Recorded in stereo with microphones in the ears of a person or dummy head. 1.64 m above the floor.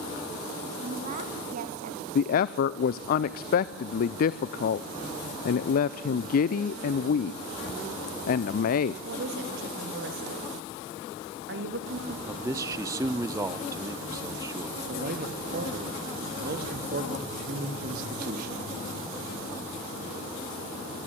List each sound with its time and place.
0.8 s a woman speaking: 50° right (ahead or behind), 3 m
2.1 s a woman speaking: 50° left (ahead or behind), 0.6 m
9.0 s a woman speaking: 65° right (ahead or behind), 3 m
12.3 s a man speaking: 20° right (ahead or behind), 0.8 m
14.9 s a man speaking: 55° right (ahead or behind), 3.5 m